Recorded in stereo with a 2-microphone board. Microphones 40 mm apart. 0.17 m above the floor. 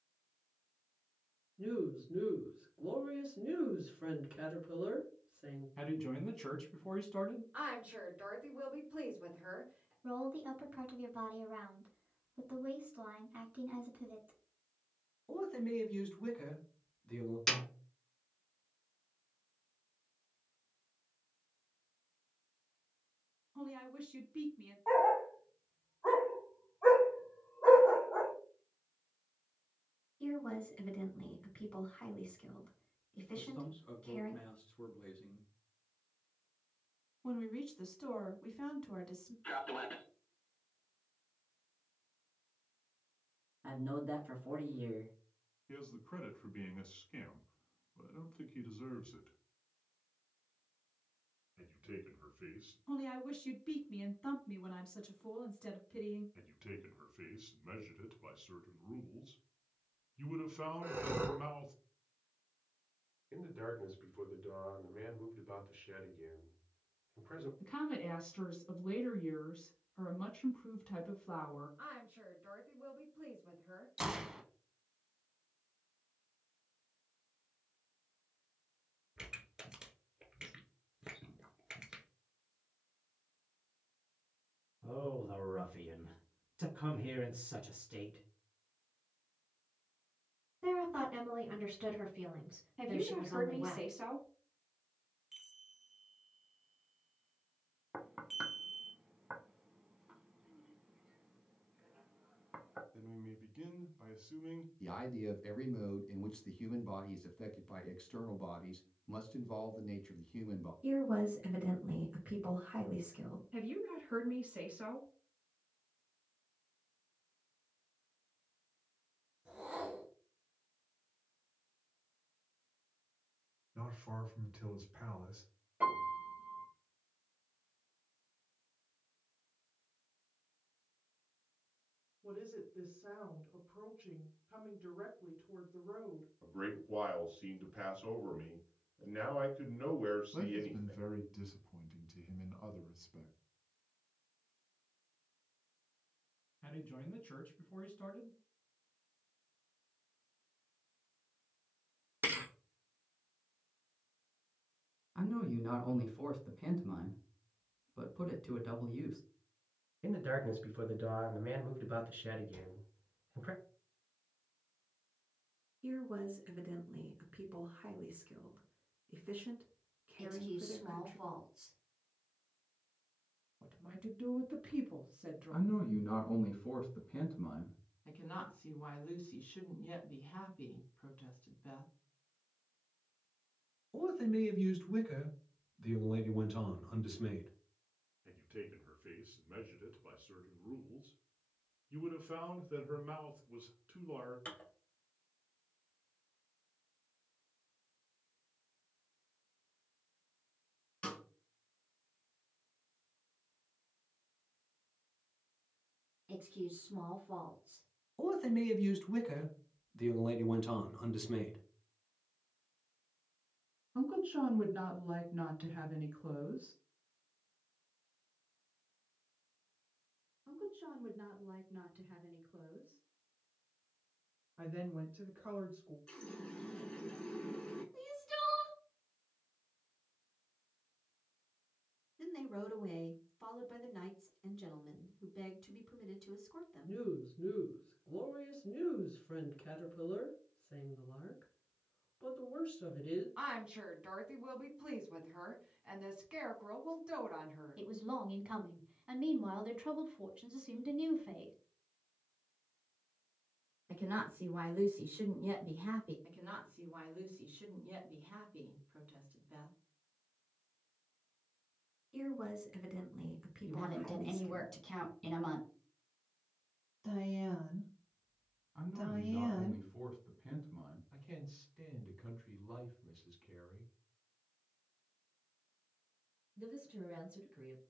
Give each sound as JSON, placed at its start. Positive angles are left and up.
{"t": 1.6, "sound": "a woman speaking", "side_deg": -30, "distance_m": 2.5}
{"t": 5.8, "sound": "a man speaking", "side_deg": 10, "distance_m": 1.0}
{"t": 7.5, "sound": "a woman speaking", "side_deg": -35, "distance_m": 2.5}
{"t": 10.0, "sound": "a woman speaking", "side_deg": -45, "distance_m": 1.9}
{"t": 15.3, "sound": "a man speaking", "side_deg": 30, "distance_m": 1.6}
{"t": 17.5, "sound": "a snare drum", "side_deg": 10, "distance_m": 1.7}
{"t": 23.6, "sound": "a woman speaking", "side_deg": -30, "distance_m": 1.3}
{"t": 24.9, "sound": "a dog barking", "side_deg": 30, "distance_m": 2.0}
{"t": 30.2, "sound": "a woman speaking", "side_deg": 30, "distance_m": 1.6}
{"t": 33.4, "sound": "a man speaking", "side_deg": 35, "distance_m": 1.9}
{"t": 37.2, "sound": "a woman speaking", "side_deg": 15, "distance_m": 1.1}
{"t": 39.4, "sound": "a man speaking", "side_deg": 35, "distance_m": 2.5}
{"t": 43.6, "sound": "a man speaking", "side_deg": -45, "distance_m": 1.9}
{"t": 45.7, "sound": "a man speaking", "side_deg": 30, "distance_m": 1.1}
{"t": 51.6, "sound": "a man speaking", "side_deg": -35, "distance_m": 1.9}
{"t": 52.9, "sound": "a woman speaking", "side_deg": 25, "distance_m": 1.4}
{"t": 56.4, "sound": "a man speaking", "side_deg": -15, "distance_m": 1.1}
{"t": 60.8, "sound": "breathing", "side_deg": -60, "distance_m": 0.7}
{"t": 63.3, "sound": "a man speaking", "side_deg": -30, "distance_m": 2.5}
{"t": 67.6, "sound": "a woman speaking", "side_deg": 20, "distance_m": 1.3}
{"t": 71.8, "sound": "a woman speaking", "side_deg": -50, "distance_m": 2.5}
{"t": 74.0, "sound": "a gunshot", "side_deg": -15, "distance_m": 0.6}
{"t": 79.2, "sound": "a pop", "side_deg": -20, "distance_m": 0.8}
{"t": 84.8, "sound": "a man speaking", "side_deg": -35, "distance_m": 1.5}
{"t": 90.6, "sound": "a woman speaking", "side_deg": -25, "distance_m": 1.6}
{"t": 92.8, "sound": "a woman speaking", "side_deg": -10, "distance_m": 1.1}
{"t": 95.3, "sound": "a chime", "side_deg": -5, "distance_m": 0.6}
{"t": 97.9, "sound": "knocking", "side_deg": -20, "distance_m": 0.7}
{"t": 102.9, "sound": "a man speaking", "side_deg": -25, "distance_m": 1.1}
{"t": 104.8, "sound": "a man speaking", "side_deg": 20, "distance_m": 1.0}
{"t": 110.8, "sound": "a woman speaking", "side_deg": -30, "distance_m": 1.8}
{"t": 113.5, "sound": "a woman speaking", "side_deg": -35, "distance_m": 2.5}
{"t": 119.5, "sound": "a whoosh", "side_deg": -25, "distance_m": 1.5}
{"t": 123.8, "sound": "a man speaking", "side_deg": -15, "distance_m": 2.5}
{"t": 125.8, "sound": "a piano", "side_deg": -40, "distance_m": 2.5}
{"t": 132.2, "sound": "a woman speaking", "side_deg": -35, "distance_m": 3.0}
{"t": 136.4, "sound": "a man speaking", "side_deg": -25, "distance_m": 2.5}
{"t": 140.3, "sound": "a man speaking", "side_deg": -5, "distance_m": 1.0}
{"t": 146.6, "sound": "a man speaking", "side_deg": 45, "distance_m": 1.8}
{"t": 152.2, "sound": "a thud", "side_deg": -65, "distance_m": 1.1}
{"t": 155.2, "sound": "a man speaking", "side_deg": 0, "distance_m": 1.2}
{"t": 160.0, "sound": "a man speaking", "side_deg": -50, "distance_m": 2.5}
{"t": 162.5, "sound": "a cupboard door", "side_deg": -35, "distance_m": 3.0}
{"t": 165.8, "sound": "a woman speaking", "side_deg": -45, "distance_m": 1.5}
{"t": 170.2, "sound": "a woman speaking", "side_deg": -15, "distance_m": 1.5}
{"t": 173.6, "sound": "a woman speaking", "side_deg": -30, "distance_m": 1.1}
{"t": 175.5, "sound": "a man speaking", "side_deg": 35, "distance_m": 2.0}
{"t": 178.1, "sound": "a woman speaking", "side_deg": 45, "distance_m": 1.6}
{"t": 183.9, "sound": "a man speaking", "side_deg": -10, "distance_m": 1.9}
{"t": 188.2, "sound": "a man speaking", "side_deg": -40, "distance_m": 1.7}
{"t": 194.4, "sound": "dishes clattering", "side_deg": 35, "distance_m": 1.9}
{"t": 201.0, "sound": "a snare drum", "side_deg": 30, "distance_m": 2.5}
{"t": 206.3, "sound": "a woman speaking", "side_deg": -40, "distance_m": 2.0}
{"t": 208.2, "sound": "a man speaking", "side_deg": 5, "distance_m": 1.0}
{"t": 213.9, "sound": "a woman speaking", "side_deg": -40, "distance_m": 1.8}
{"t": 220.5, "sound": "a woman speaking", "side_deg": -50, "distance_m": 2.0}
{"t": 224.6, "sound": "a woman speaking", "side_deg": -45, "distance_m": 2.5}
{"t": 226.1, "sound": "a running tap", "side_deg": 30, "distance_m": 1.4}
{"t": 227.9, "sound": "crying", "side_deg": 5, "distance_m": 0.9}
{"t": 232.2, "sound": "a woman speaking", "side_deg": 5, "distance_m": 1.2}
{"t": 236.9, "sound": "a woman speaking", "side_deg": 25, "distance_m": 1.9}
{"t": 243.4, "sound": "a woman speaking", "side_deg": -25, "distance_m": 1.3}
{"t": 247.8, "sound": "a woman speaking", "side_deg": -25, "distance_m": 1.1}
{"t": 253.9, "sound": "a woman speaking", "side_deg": -60, "distance_m": 2.0}
{"t": 256.2, "sound": "a woman speaking", "side_deg": -45, "distance_m": 1.8}
{"t": 262.1, "sound": "a woman speaking", "side_deg": -15, "distance_m": 1.2}
{"t": 263.7, "sound": "a woman speaking", "side_deg": 10, "distance_m": 1.4}
{"t": 267.0, "sound": "a woman speaking", "side_deg": -10, "distance_m": 1.2}
{"t": 268.8, "sound": "a man speaking", "side_deg": -20, "distance_m": 1.6}
{"t": 271.1, "sound": "a man speaking", "side_deg": -5, "distance_m": 1.6}
{"t": 276.6, "sound": "a woman speaking", "side_deg": -30, "distance_m": 3.0}